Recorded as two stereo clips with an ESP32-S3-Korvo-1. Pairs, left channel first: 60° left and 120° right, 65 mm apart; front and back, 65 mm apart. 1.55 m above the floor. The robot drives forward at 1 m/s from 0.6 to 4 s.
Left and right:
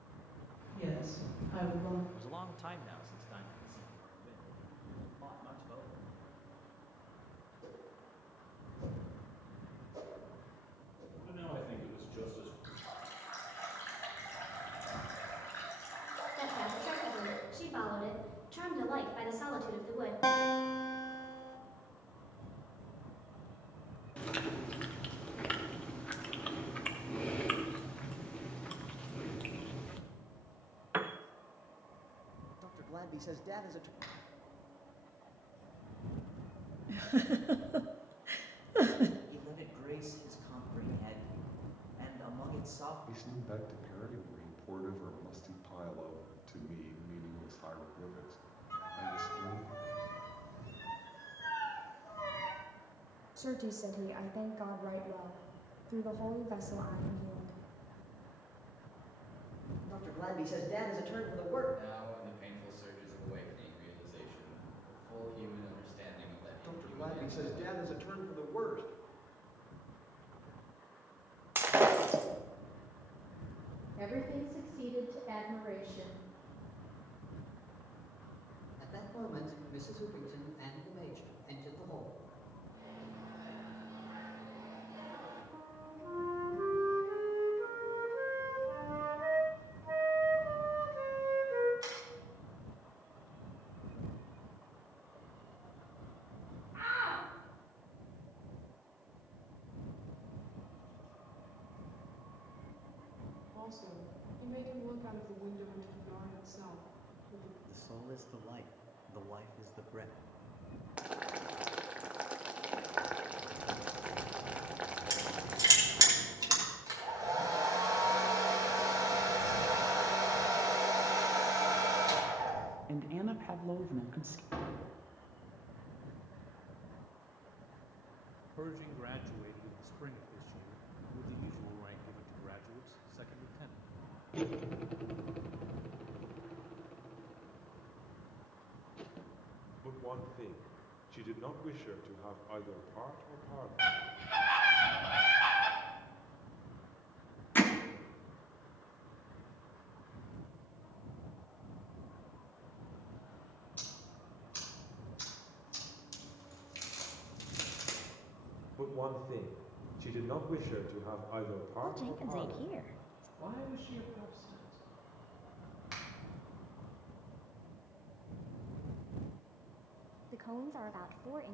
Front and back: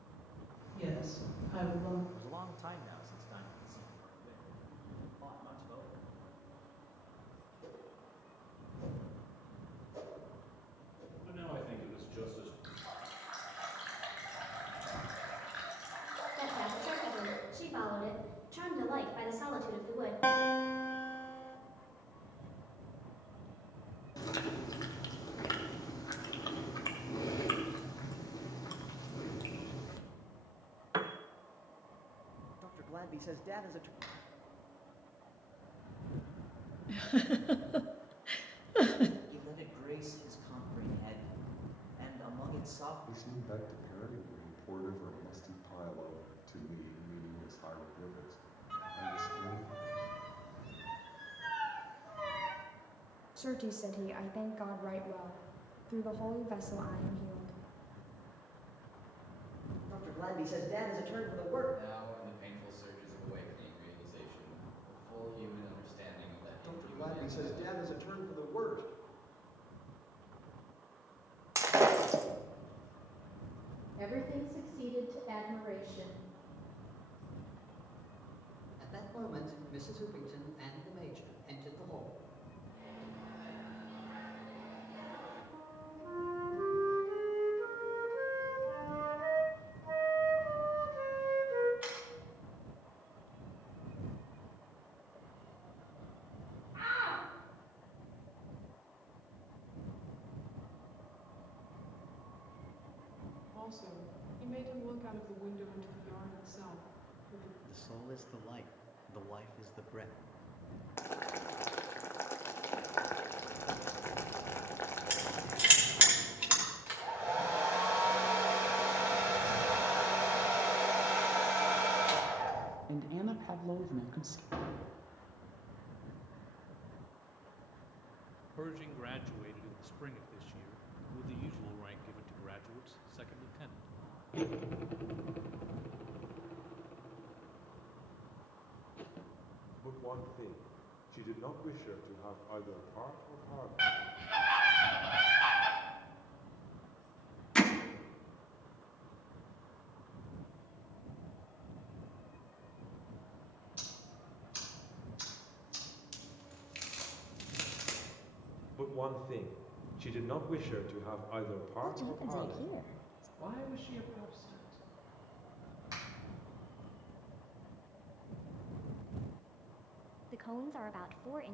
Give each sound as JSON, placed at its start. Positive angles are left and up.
{"t": 0.7, "sound": "a woman speaking", "azimuth_deg": 105, "distance_m": 7.0}
{"t": 2.1, "sound": "a man speaking", "azimuth_deg": 120, "distance_m": 0.5}
{"t": 7.6, "sound": "a whoosh", "azimuth_deg": -140, "distance_m": 2.5}
{"t": 11.2, "sound": "a man speaking", "azimuth_deg": 110, "distance_m": 4.5}
{"t": 12.6, "sound": "a running tap", "azimuth_deg": 105, "distance_m": 5.0}
{"t": 16.4, "sound": "a woman speaking", "azimuth_deg": 140, "distance_m": 5.0}
{"t": 20.2, "sound": "a guitar", "azimuth_deg": 60, "distance_m": 1.4}
{"t": 24.2, "sound": "chewing", "azimuth_deg": -15, "distance_m": 1.0}
{"t": 30.9, "sound": "a piano", "azimuth_deg": 180, "distance_m": 0.5}
{"t": 32.6, "sound": "a man speaking", "azimuth_deg": -130, "distance_m": 0.8}
{"t": 34.0, "sound": "a finger snap", "azimuth_deg": 100, "distance_m": 4.5}
{"t": 36.9, "sound": "a giggle", "azimuth_deg": -75, "distance_m": 0.6}
{"t": 39.3, "sound": "a man speaking", "azimuth_deg": -155, "distance_m": 2.0}
{"t": 43.1, "sound": "a man speaking", "azimuth_deg": -20, "distance_m": 1.7}
{"t": 48.7, "sound": "a violin", "azimuth_deg": 95, "distance_m": 1.4}
{"t": 53.4, "sound": "a woman speaking", "azimuth_deg": -100, "distance_m": 1.8}
{"t": 59.9, "sound": "a man speaking", "azimuth_deg": 130, "distance_m": 2.5}
{"t": 61.7, "sound": "a man speaking", "azimuth_deg": 155, "distance_m": 7.0}
{"t": 66.6, "sound": "a man speaking", "azimuth_deg": 0, "distance_m": 2.5}
{"t": 71.5, "sound": "breaking glass", "azimuth_deg": -165, "distance_m": 1.0}
{"t": 74.0, "sound": "a woman speaking", "azimuth_deg": -175, "distance_m": 2.0}
{"t": 78.8, "sound": "a man speaking", "azimuth_deg": 105, "distance_m": 4.0}
{"t": 82.7, "sound": "a microwave", "azimuth_deg": -135, "distance_m": 3.0}
{"t": 85.5, "sound": "a flute", "azimuth_deg": -165, "distance_m": 2.5}
{"t": 91.8, "sound": "a camera shutter", "azimuth_deg": -115, "distance_m": 3.0}
{"t": 96.7, "sound": "a shout", "azimuth_deg": 175, "distance_m": 3.0}
{"t": 103.5, "sound": "a woman speaking", "azimuth_deg": -105, "distance_m": 2.5}
{"t": 107.6, "sound": "a man speaking", "azimuth_deg": -75, "distance_m": 0.9}
{"t": 111.0, "sound": "boiling", "azimuth_deg": -55, "distance_m": 0.7}
{"t": 115.1, "sound": "crushing", "azimuth_deg": -115, "distance_m": 3.0}
{"t": 116.9, "sound": "a hair dryer", "azimuth_deg": -125, "distance_m": 3.0}
{"t": 122.9, "sound": "a woman speaking", "azimuth_deg": 180, "distance_m": 0.8}
{"t": 124.5, "sound": "a door slam", "azimuth_deg": 125, "distance_m": 3.5}
{"t": 128.6, "sound": "a man speaking", "azimuth_deg": -95, "distance_m": 0.8}
{"t": 134.3, "sound": "cutlery clinking", "azimuth_deg": 10, "distance_m": 0.6}
{"t": 139.8, "sound": "a man speaking", "azimuth_deg": -30, "distance_m": 1.1}
{"t": 143.8, "sound": "a scream", "azimuth_deg": 120, "distance_m": 5.5}
{"t": 147.6, "sound": "hammering", "azimuth_deg": 70, "distance_m": 1.2}
{"t": 153.8, "sound": "ticking", "azimuth_deg": 120, "distance_m": 4.5}
{"t": 156.1, "sound": "a crack", "azimuth_deg": 80, "distance_m": 2.5}
{"t": 158.8, "sound": "a man speaking", "azimuth_deg": -95, "distance_m": 1.4}
{"t": 161.8, "sound": "a woman speaking", "azimuth_deg": -15, "distance_m": 0.6}
{"t": 163.4, "sound": "a woman speaking", "azimuth_deg": -105, "distance_m": 1.7}
{"t": 165.9, "sound": "a finger snap", "azimuth_deg": 150, "distance_m": 5.5}
{"t": 170.3, "sound": "a woman speaking", "azimuth_deg": -100, "distance_m": 0.5}